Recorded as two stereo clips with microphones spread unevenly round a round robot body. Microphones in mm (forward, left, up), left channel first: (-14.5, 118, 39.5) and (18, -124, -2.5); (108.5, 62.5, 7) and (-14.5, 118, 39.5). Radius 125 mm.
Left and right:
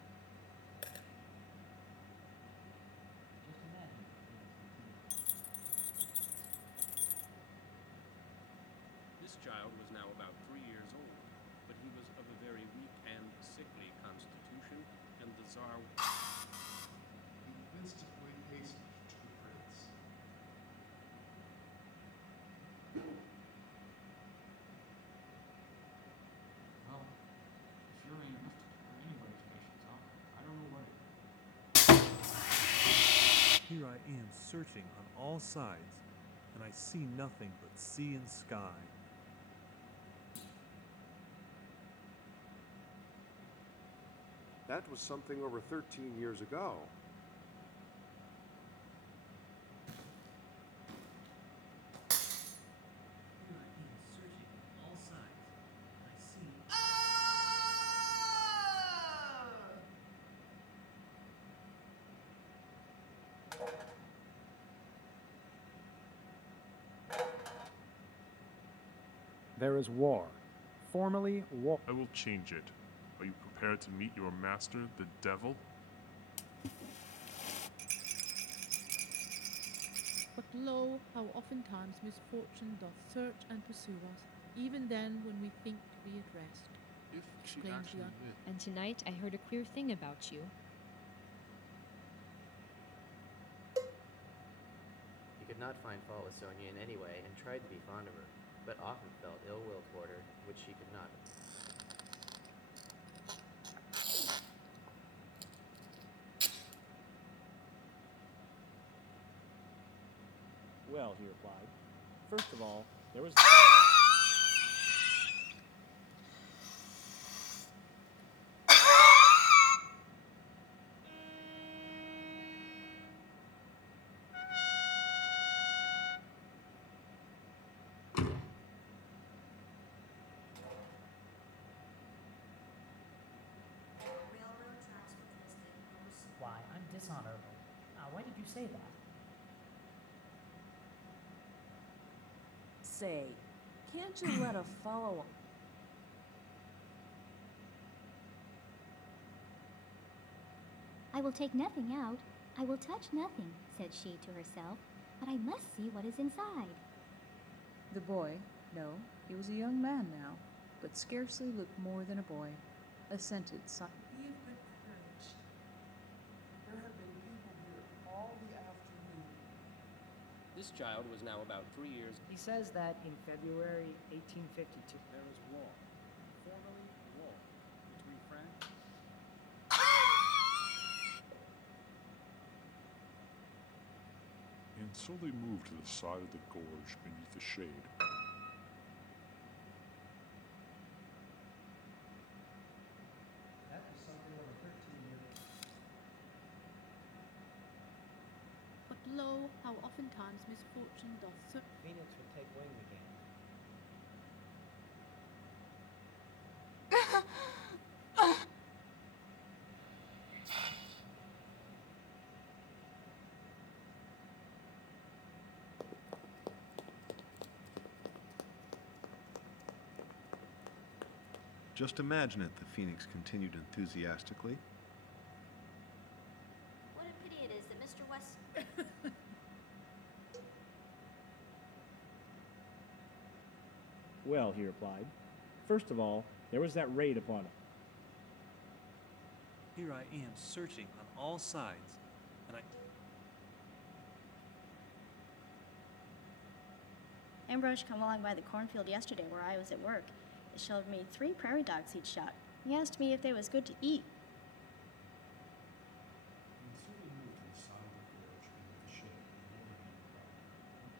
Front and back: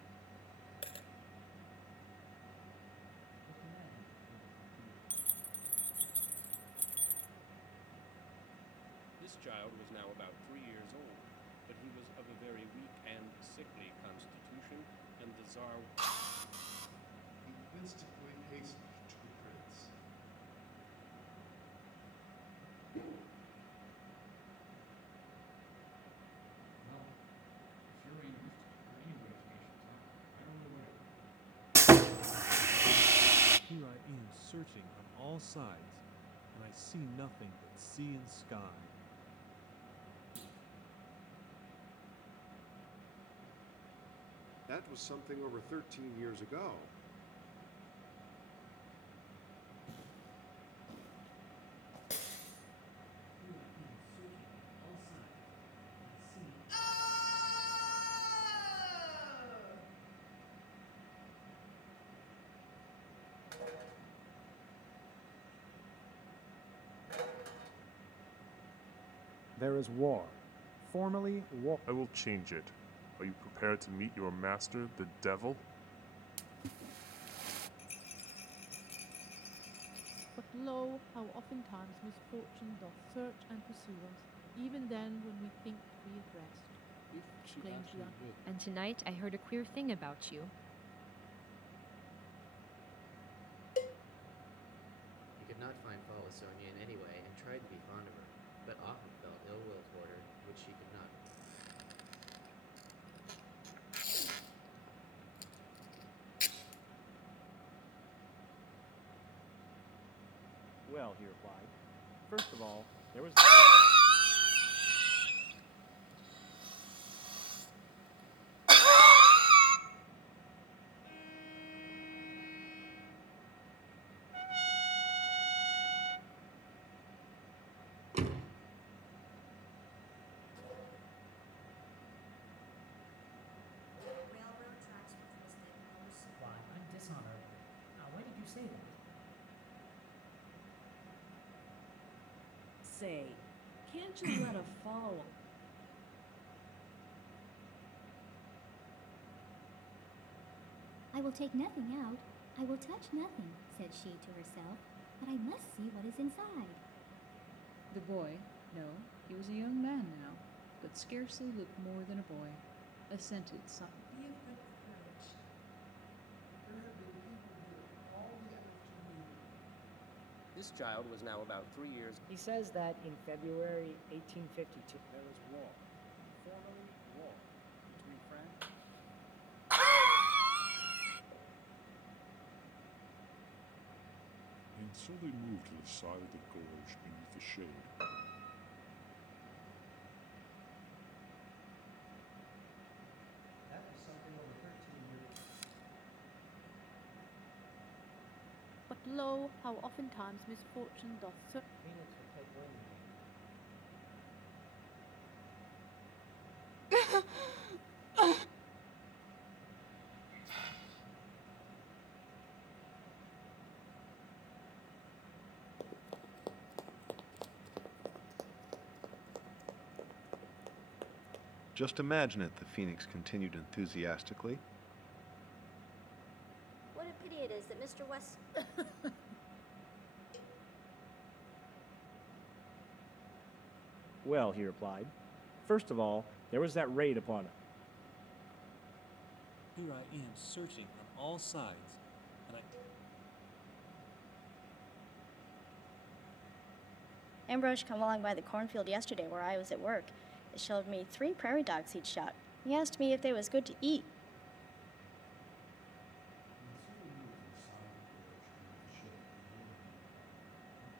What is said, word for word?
This child was now about three years old, but he was of a very weak and sickly constitution, and the Tsar... He instantly hastened to the prince. Well, if you're in anyway to make sure talk, I don't know what it... Here I am searching on all sides, and I see nothing but sea and sky. That was something over thirteen years ago. There is war. Formerly war. I will change it. Are you prepared to meet your master, the devil? But lo, how oftentimes misfortune doth search and pursue us, even then when we think we at rest. Exclaims the un- And tonight I heard a queer thing about you. He could not find fault with Sonia in any way and tried to be fond of her, but often felt ill will toward her, which she could not. Well, he replied, first of all, there was... Railroad tracks were twisted. Why, I'm dishonorable. Uh, why did you say that? Say, can't you let a follow-up? I will take nothing out. I will touch nothing, said she to herself, but I must see what is inside. The boy, no, he was a young man now, but scarcely looked more than a boy, assented silently. Be of good courage. There have been people here all the afternoon. This child was now about three years. He says that in February eighteen fifty-two, there was war, formerly war, between France. And so they moved to the side of the gorge beneath the shade. That was something over thirteen years. But lo, how oftentimes misfortune doth serve. Phoenix would take wing again. Just imagine it, the Phoenix continued enthusiastically. What a pity it is that Mister West... Well, he replied, first of all, there was that raid upon him. Here I am searching on all sides, and I... Ambrose came along by the cornfield yesterday where I was at work. It showed me three prairie dogs he'd shot. He asked me if they was good to eat.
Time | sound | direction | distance
0.8 | a dropped coin | 30° left | 2.5 m
3.4 | a man speaking | 150° right | 5 m
5.1 | keys jangling | 50° left | 0.9 m
9.2 | a man speaking | 130° left | 1.5 m
16.0 | a drill | 110° left | 4 m
17.4 | a man speaking | 140° left | 9.5 m
22.9 | a whoosh | 50° right | 9.5 m
26.8 | a man speaking | 155° right | 8 m
31.8 | sawing | 85° left | 0.9 m
33.7 | a man speaking | 140° right | 0.5 m
40.4 | a clunk | 120° left | 9 m
44.7 | a man speaking | straight behind | 1.5 m
49.9 | footsteps | 135° right | 8 m
52.1 | breaking glass | 90° right | 4.5 m
53.4 | a man speaking | 125° right | 9.5 m
56.7 | a scream | 55° right | 7 m
63.5 | dishes clattering | 170° right | 3.5 m
69.6 | a man speaking | 125° right | 0.5 m
71.9 | a man speaking | 80° left | 0.7 m
76.4 | a splash | 165° left | 0.6 m
77.8 | a rattle | 90° right | 1.5 m
80.4 | a woman speaking | 105° right | 0.6 m
87.1 | a man speaking | 70° right | 1.4 m
88.5 | a woman speaking | 50° left | 0.5 m
93.8 | a cowbell | 5° right | 0.7 m
95.4 | a man speaking | 175° right | 2.5 m
101.3 | a squeak | 155° right | 0.9 m
103.9 | tape being pulled | 10° right | 2 m
110.9 | a man speaking | 70° right | 0.7 m
112.4 | a cough | 100° left | 2 m
121.0 | a violin | 20° right | 2 m
124.3 | a trumpet | 125° left | 0.9 m
128.1 | a door slam | 120° left | 5 m
130.6 | dishes clattering | 95° right | 10 m
134.3 | a woman speaking | 155° left | 9.5 m
136.4 | a man speaking | 165° right | 3.5 m
142.8 | a woman speaking | 150° right | 1.7 m
144.2 | throat clearing | 135° left | 4.5 m
151.1 | a woman speaking | 160° right | 1.2 m
157.9 | a woman speaking | 155° right | 1.2 m
164.0 | a woman speaking | 35° right | 6.5 m
166.7 | a woman speaking | 160° right | 5.5 m
170.6 | a man speaking | 25° left | 1.8 m
172.3 | a man speaking | 115° left | 1.3 m
175.1 | a man speaking | 140° left | 1.6 m
178.6 | a cough | 70° left | 0.8 m
181.3 | a pop | 30° right | 5 m
184.8 | a man speaking | 165° right | 0.9 m
188.0 | a piano | 125° right | 3.5 m
193.7 | a man speaking | 155° left | 4.5 m
195.3 | a camera shutter | 80° left | 5 m
198.9 | a woman speaking | 50° left | 1.3 m
201.7 | a man speaking | 145° right | 3 m
206.9 | a gasp | 110° left | 0.5 m
209.7 | a hiss | 155° right | 0.8 m
215.8 | running footsteps | 15° left | 1.4 m
221.8 | a man speaking | 65° left | 0.9 m
226.9 | a woman speaking | 80° left | 3.5 m
228.5 | a giggle | 40° left | 1.0 m
230.3 | a cowbell | straight ahead | 1.2 m
234.2 | a man speaking | 40° left | 0.7 m
239.8 | a man speaking | straight ahead | 1.4 m
242.7 | a cowbell | 140° left | 5 m
247.5 | a woman speaking | 60° left | 1.2 m
256.6 | a man speaking | 145° right | 7.5 m